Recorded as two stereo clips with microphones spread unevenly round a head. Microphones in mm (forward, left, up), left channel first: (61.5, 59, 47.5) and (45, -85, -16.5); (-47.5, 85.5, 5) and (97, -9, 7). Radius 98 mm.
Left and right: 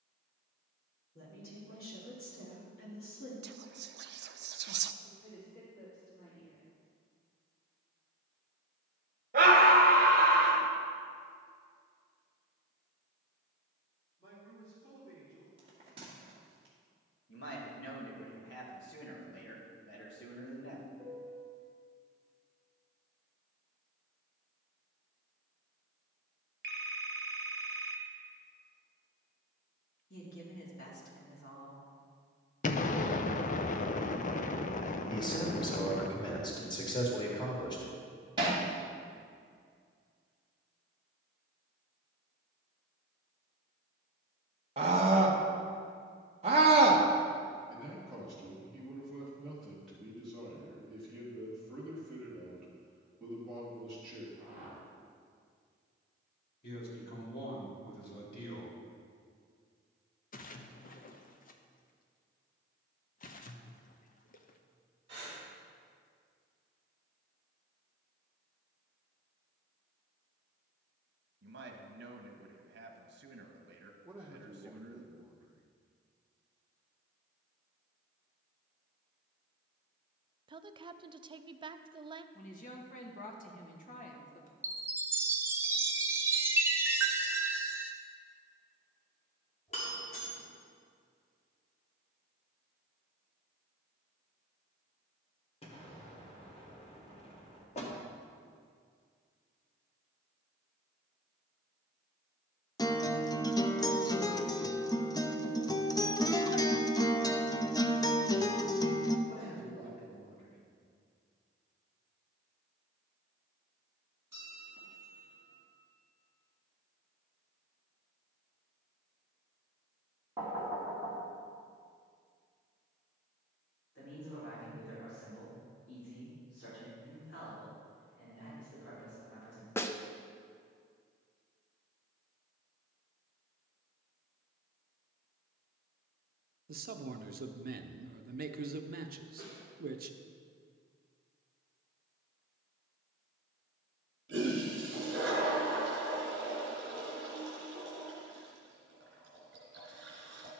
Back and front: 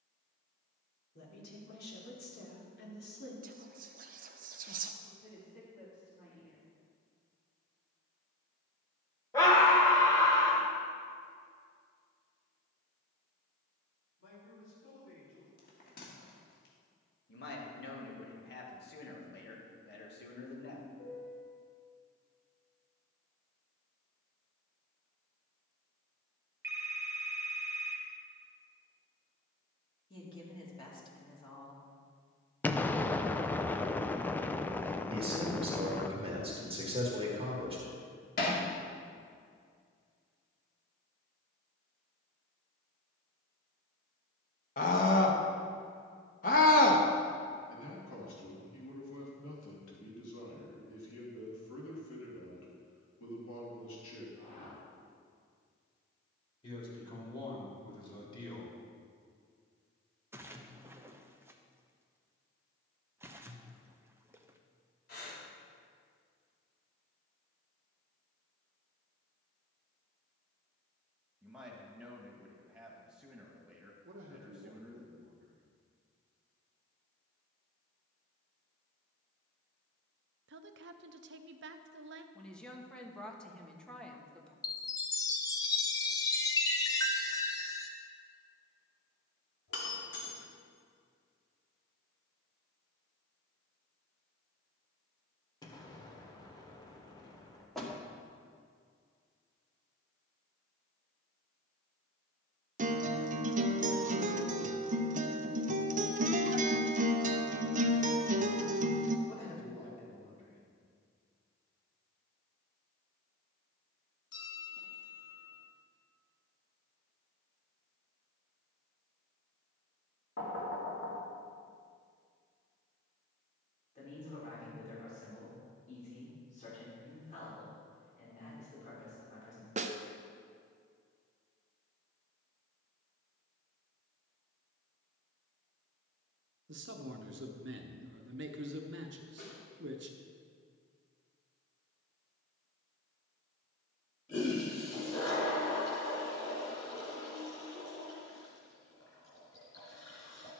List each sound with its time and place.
1.1 s a woman speaking: 120° left, 3.5 m
3.4 s whispering: 80° right, 0.6 m
5.0 s a woman speaking: 105° left, 2.5 m
9.3 s a scream: 135° right, 1.6 m
14.2 s a man speaking: 145° left, 4 m
15.6 s a bell: 170° right, 1.6 m
17.3 s a man speaking: 125° left, 2 m
21.0 s a piano: 165° right, 2.5 m
26.6 s a phone ringing: 110° right, 1.1 m
30.1 s a woman speaking: 85° left, 2.5 m
32.6 s an explosion: 65° left, 0.5 m
35.1 s a man speaking: 25° left, 1.8 m
38.4 s hammering: 175° right, 1.6 m
44.8 s a scream: 160° right, 1.2 m
47.7 s a man speaking: 175° left, 3 m
54.4 s a whoosh: 100° left, 4 m
56.6 s a man speaking: 85° left, 3.5 m
60.3 s a splash: 40° left, 0.8 m
65.1 s breathing: 165° right, 3 m
71.4 s a man speaking: 120° right, 1.3 m
74.0 s a man speaking: 10° right, 1.0 m
80.5 s a woman speaking: 55° right, 0.6 m
82.3 s a woman speaking: 60° left, 1.3 m
84.6 s a chime: 145° right, 0.6 m
89.7 s breaking glass: 130° left, 2 m
95.6 s an explosion: 85° left, 1.6 m
97.8 s a door slam: 60° left, 1.9 m
102.8 s a guitar: 10° left, 0.7 m
109.3 s a man speaking: 95° left, 4 m
114.3 s a bell: straight behind, 3 m
120.4 s knocking: straight behind, 2 m
124.0 s a man speaking: 100° left, 4 m
129.8 s a snare drum: 15° left, 0.7 m
136.7 s a man speaking: 70° right, 0.6 m
139.4 s a snare drum: 105° left, 3 m
144.3 s a toilet flushing: 140° right, 2.5 m